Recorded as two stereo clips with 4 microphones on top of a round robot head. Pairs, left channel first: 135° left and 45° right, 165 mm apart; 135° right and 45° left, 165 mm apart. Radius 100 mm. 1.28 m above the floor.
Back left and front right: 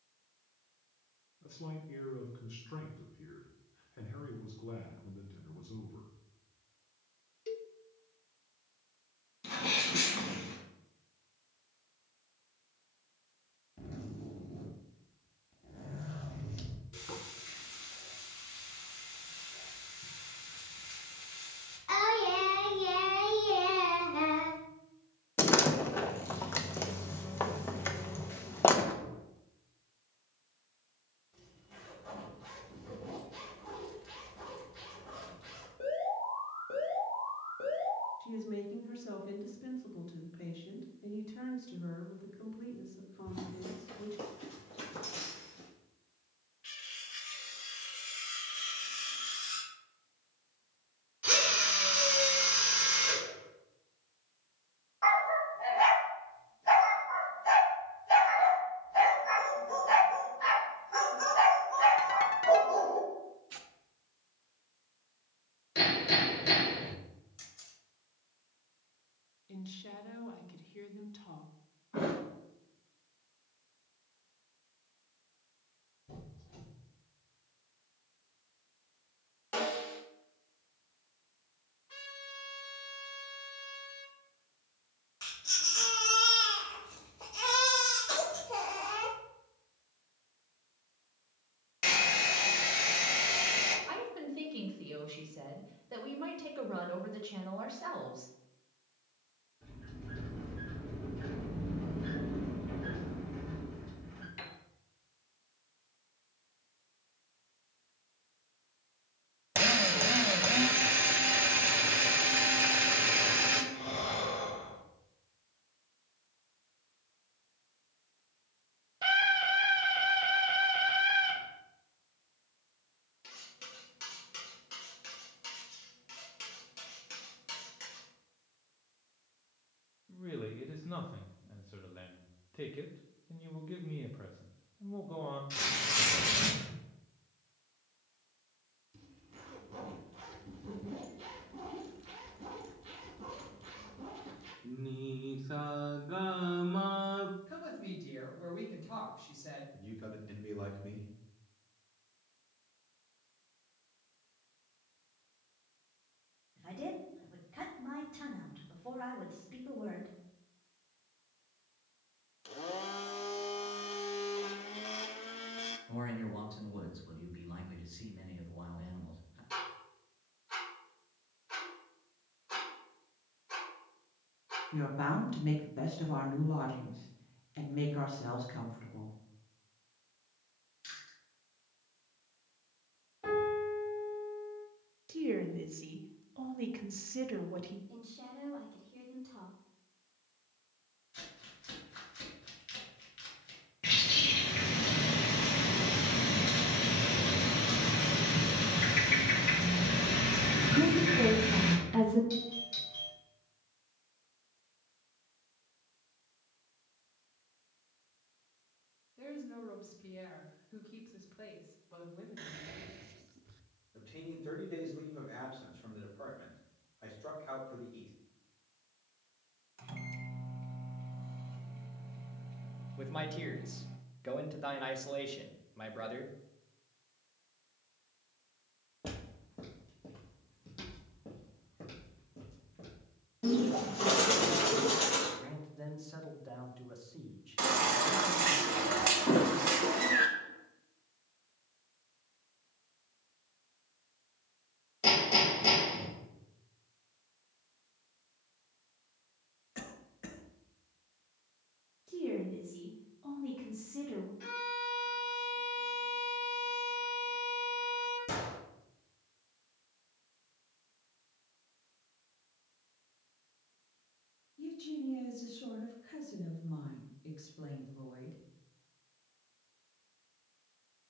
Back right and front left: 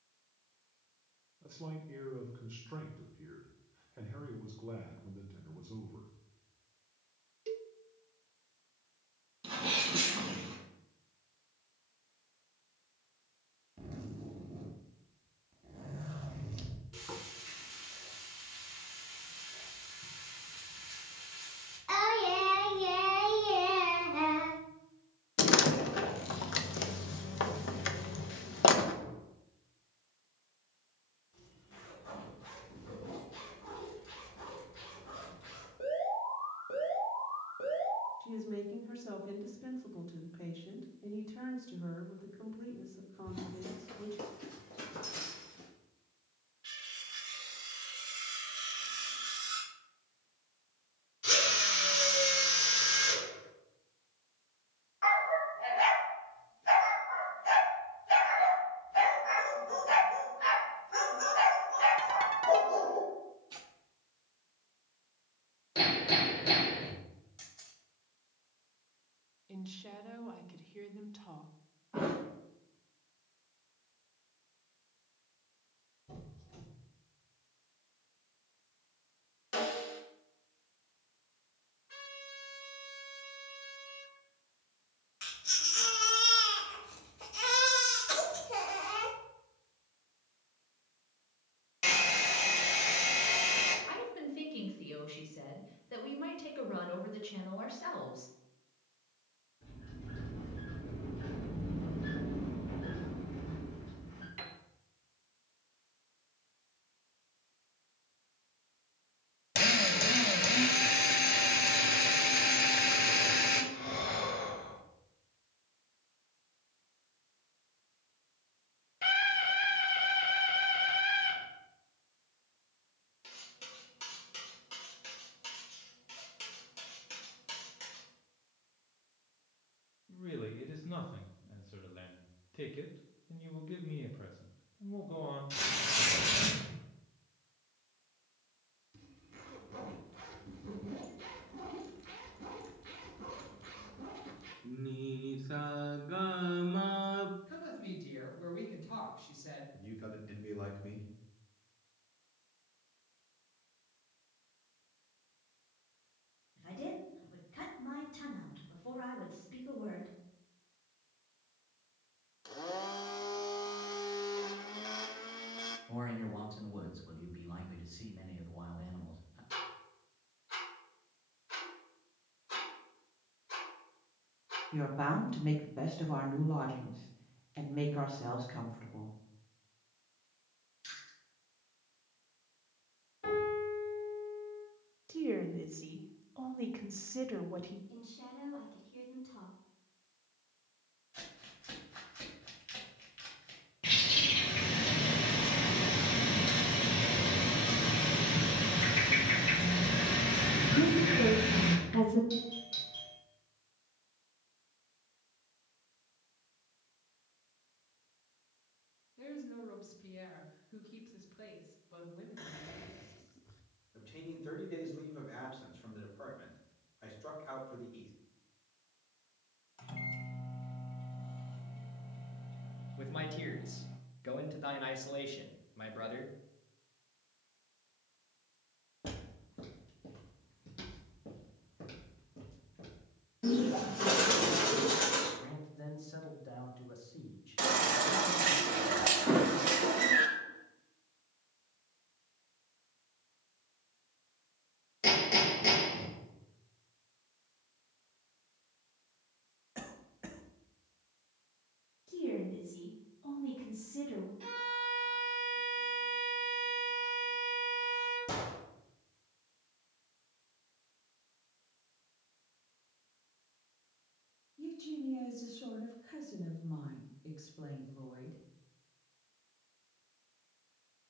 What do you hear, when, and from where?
1.4 s a man speaking: 120° left, 0.8 m
7.5 s a cowbell: 95° left, 0.5 m
9.4 s a sneeze: 115° left, 1.3 m
13.8 s a zipper: 90° left, 1.1 m
16.9 s frying: 130° left, 2 m
21.9 s singing: 135° left, 2.5 m
25.4 s a door slam: 145° right, 0.6 m
31.3 s a zipper: 135° right, 2 m
35.8 s an alarm: straight behind, 1.7 m
38.2 s a woman speaking: 150° left, 1.4 m
43.3 s running footsteps: 175° right, 1.3 m; by 45.7 s 170° right, 3 m
46.6 s cutlery clinking: 100° left, 0.7 m
51.2 s a drill: 125° right, 3 m
55.0 s a dog barking: 155° right, 3.5 m
62.0 s a ringtone: 105° left, 0.6 m
63.5 s tearing paper: 25° right, 0.5 m
65.8 s hammering: 160° left, 3 m
67.4 s a camera shutter: 135° left, 1.8 m
69.5 s a woman speaking: 130° left, 0.8 m
71.9 s a thud: 130° left, 1.9 m
76.1 s a squeak: 170° left, 3 m
79.5 s a snare drum: 145° right, 1.5 m
81.9 s a trumpet: 165° right, 3.5 m
85.2 s a baby crying: 155° right, 1.2 m
91.8 s a hair dryer: 175° left, 1.0 m
93.9 s a woman speaking: 110° right, 1.6 m
99.6 s a sliding door: 140° right, 3 m
104.4 s a piano: 95° left, 0.9 m
109.5 s a drill: 120° right, 1.0 m
113.7 s breathing: 170° right, 0.8 m
119.0 s a scream: 110° right, 1.3 m
123.2 s cutlery clinking: 170° left, 1.9 m
130.1 s a man speaking: 150° right, 0.7 m
135.5 s tearing paper: 175° left, 1.9 m
138.9 s a zipper: 10° left, 1.1 m
144.6 s singing: 15° left, 0.5 m
147.5 s a woman speaking: 150° right, 3 m
149.7 s a man speaking: 165° right, 2 m
156.6 s a woman speaking: 130° right, 2 m
162.4 s a blender: 165° left, 0.6 m
165.9 s a man speaking: 150° left, 2.5 m
169.5 s ticking: 140° right, 3.5 m
174.7 s a woman speaking: 140° left, 1.0 m
180.8 s chewing: 175° left, 2.5 m
183.2 s a piano: 125° right, 2 m
185.1 s a woman speaking: 30° right, 0.8 m
187.9 s a woman speaking: 115° right, 1.2 m
191.1 s crumpling: 145° left, 2.5 m
193.8 s a bird: 165° left, 1.4 m
200.8 s a woman speaking: 105° right, 2.5 m
202.3 s a doorbell: 165° left, 3 m
209.2 s a woman speaking: 145° right, 1.9 m
212.4 s whispering: 65° right, 0.6 m
213.9 s a man speaking: 160° right, 3.5 m
219.8 s a microwave: 75° right, 0.9 m
223.0 s a man speaking: 135° right, 1.0 m
229.0 s footsteps: 135° right, 1.9 m; by 233.0 s 175° right, 4 m
233.4 s a bird: 170° right, 2.5 m
235.4 s a man speaking: 130° right, 1.5 m
237.6 s a baby crying: straight ahead, 0.8 m
239.3 s a thud: 125° left, 0.8 m
245.0 s hammering: 165° right, 2.5 m
249.8 s a cough: 120° left, 1.1 m
252.1 s a woman speaking: 130° right, 1.7 m
254.4 s a violin: 100° left, 0.9 m
258.3 s a gunshot: 160° left, 1.4 m
264.6 s a woman speaking: 155° left, 1.4 m